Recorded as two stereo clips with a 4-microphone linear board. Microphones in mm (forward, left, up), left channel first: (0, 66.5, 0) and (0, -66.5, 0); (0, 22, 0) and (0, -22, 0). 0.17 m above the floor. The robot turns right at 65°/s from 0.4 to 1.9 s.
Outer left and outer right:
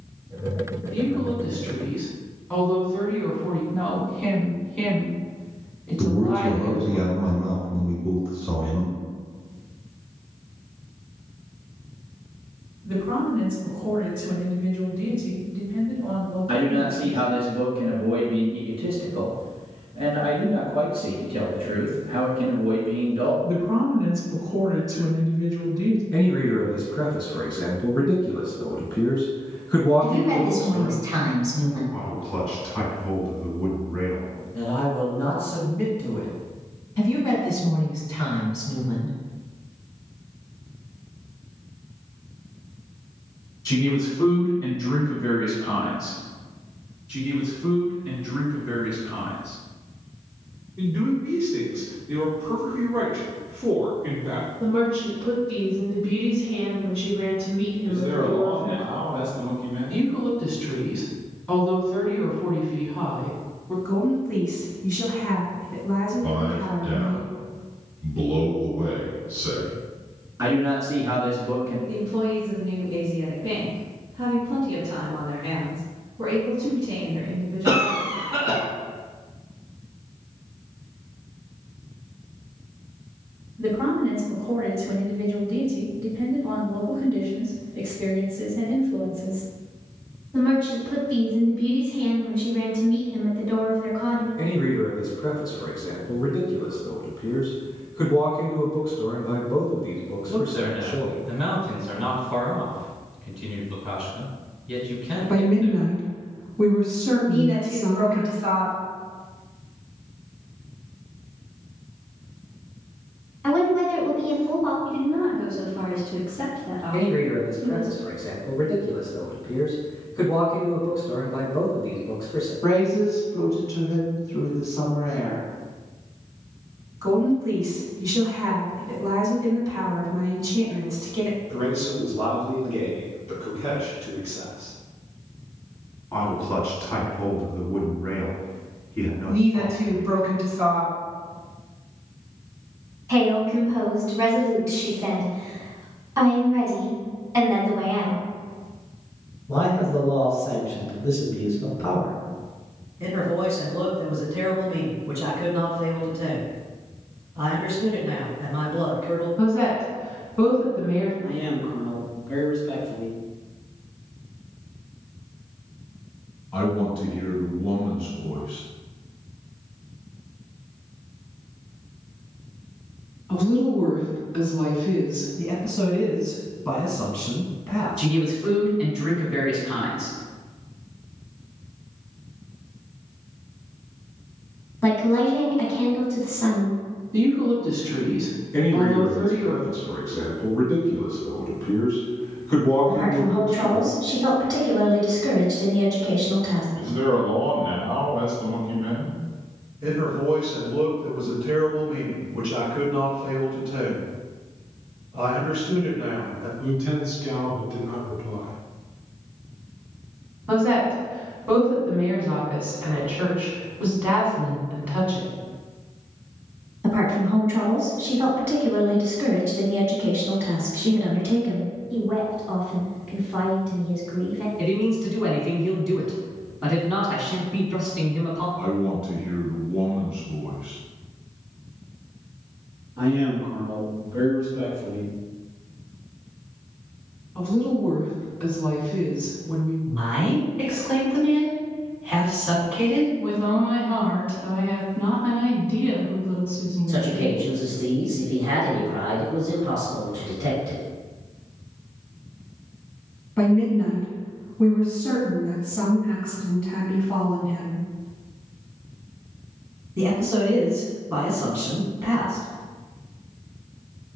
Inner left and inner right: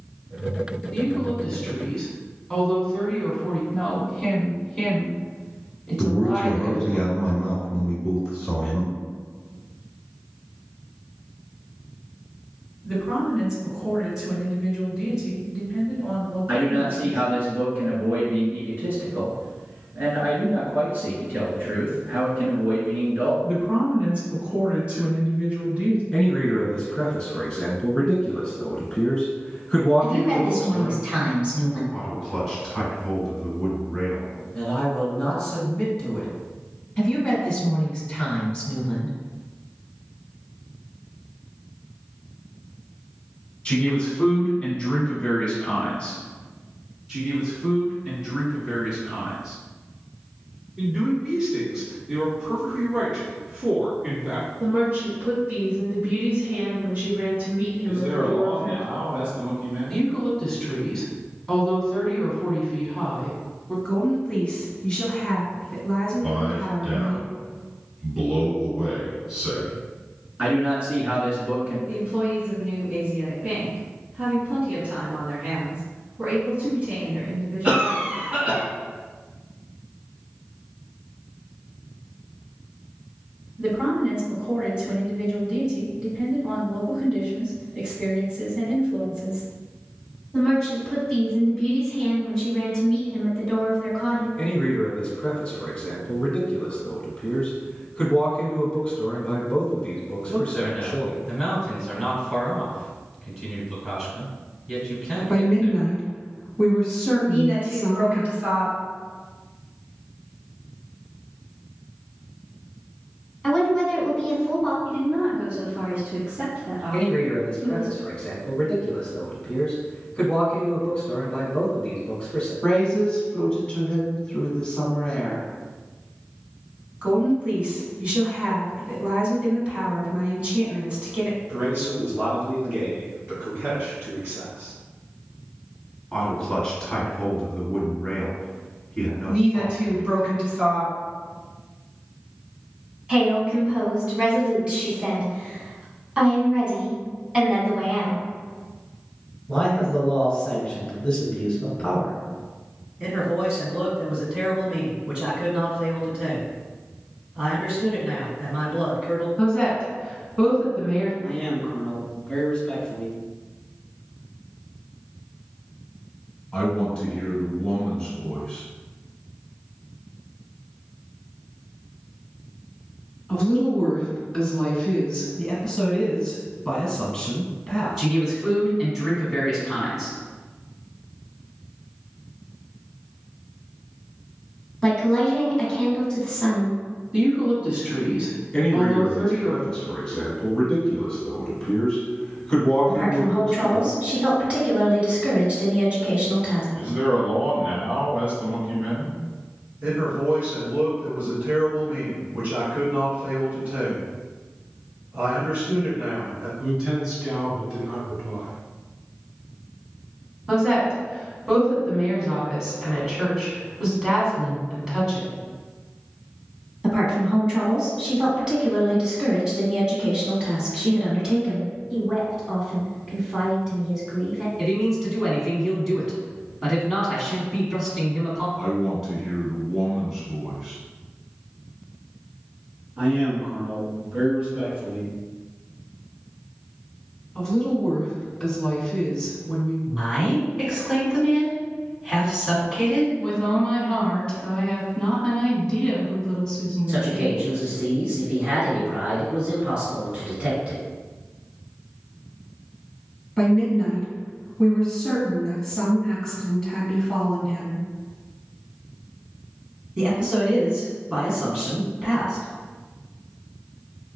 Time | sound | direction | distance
0.9 | a woman speaking | 20° left (ahead or behind) | 1.1 m
3.7 | a woman speaking | 5° left (ahead or behind) | 1.3 m
6.0 | a man speaking | 15° right (ahead or behind) | 1.9 m
12.8 | a woman speaking | 15° right (ahead or behind) | 1.6 m
16.5 | a man speaking | 50° right (ahead or behind) | 1.8 m
23.4 | a woman speaking | 30° right (ahead or behind) | 1.1 m
26.1 | a man speaking | 20° left (ahead or behind) | 1.4 m
30.0 | a woman speaking | 25° right (ahead or behind) | 1.2 m
31.9 | a man speaking | 5° left (ahead or behind) | 1.7 m
34.5 | a man speaking | 15° left (ahead or behind) | 1.5 m
37.0 | a woman speaking | 25° left (ahead or behind) | 1.0 m
43.6 | a man speaking | 30° left (ahead or behind) | 1.1 m
47.1 | a man speaking | 15° right (ahead or behind) | 1.7 m
50.8 | a man speaking | 20° right (ahead or behind) | 1.3 m
54.6 | a woman speaking | 50° right (ahead or behind) | 1.5 m
57.9 | a man speaking | 30° right (ahead or behind) | 1.9 m
59.9 | a woman speaking | 15° left (ahead or behind) | 1.0 m
63.9 | a woman speaking | 25° left (ahead or behind) | 1.9 m
66.2 | a man speaking | 15° right (ahead or behind) | 1.5 m
70.4 | a man speaking | 25° right (ahead or behind) | 1.9 m
71.9 | a woman speaking | 30° right (ahead or behind) | 1.9 m
77.6 | a cough | 30° right (ahead or behind) | 1.9 m
83.6 | a woman speaking | 20° right (ahead or behind) | 1.1 m
90.3 | a woman speaking | 5° left (ahead or behind) | 1.6 m
94.4 | a man speaking | 30° left (ahead or behind) | 1.1 m
100.3 | a man speaking | 5° right (ahead or behind) | 1.1 m
105.3 | a woman speaking | centre (ahead or behind) | 1.1 m
107.2 | a woman speaking | 40° right (ahead or behind) | 1.6 m
113.4 | a woman speaking | 10° left (ahead or behind) | 1.4 m
114.8 | a woman speaking | 40° right (ahead or behind) | 1.9 m
116.9 | a man speaking | 30° left (ahead or behind) | 1.2 m
122.6 | a woman speaking | 25° left (ahead or behind) | 1.1 m
127.0 | a woman speaking | 25° right (ahead or behind) | 1.2 m
131.5 | a man speaking | 55° right (ahead or behind) | 1.7 m
136.1 | a man speaking | 20° left (ahead or behind) | 1.6 m
139.3 | a woman speaking | 20° right (ahead or behind) | 1.6 m
143.1 | a woman speaking | 25° right (ahead or behind) | 1.1 m
149.5 | a man speaking | 20° left (ahead or behind) | 1.4 m
153.0 | a man speaking | 20° right (ahead or behind) | 1.4 m
159.4 | a woman speaking | 20° left (ahead or behind) | 1.4 m
161.2 | a man speaking | 20° left (ahead or behind) | 1.6 m
166.5 | a man speaking | 10° left (ahead or behind) | 1.3 m
173.3 | a woman speaking | 10° left (ahead or behind) | 1.7 m
175.4 | a man speaking | 15° left (ahead or behind) | 1.3 m
178.0 | a man speaking | 5° right (ahead or behind) | 1.0 m
184.8 | a woman speaking | 20° left (ahead or behind) | 1.0 m
187.1 | a woman speaking | 25° right (ahead or behind) | 1.8 m
188.5 | a man speaking | 20° left (ahead or behind) | 1.6 m
192.9 | a woman speaking | 30° right (ahead or behind) | 1.5 m
196.8 | a man speaking | 35° right (ahead or behind) | 1.9 m
199.8 | a man speaking | 45° right (ahead or behind) | 1.4 m
206.6 | a man speaking | 15° right (ahead or behind) | 1.7 m
210.5 | a woman speaking | 15° right (ahead or behind) | 1.0 m
216.8 | a woman speaking | 15° right (ahead or behind) | 1.1 m
221.9 | a woman speaking | 5° right (ahead or behind) | 1.3 m
224.6 | a man speaking | centre (ahead or behind) | 1.1 m
228.6 | a man speaking | 10° right (ahead or behind) | 1.1 m
233.0 | a man speaking | 30° right (ahead or behind) | 1.8 m
237.3 | a woman speaking | 5° left (ahead or behind) | 1.5 m
239.8 | a woman speaking | 10° right (ahead or behind) | 1.6 m
243.2 | a woman speaking | 15° left (ahead or behind) | 1.1 m
246.9 | a man speaking | 30° right (ahead or behind) | 1.6 m
253.4 | a woman speaking | 10° left (ahead or behind) | 1.4 m
260.0 | a man speaking | 20° right (ahead or behind) | 1.5 m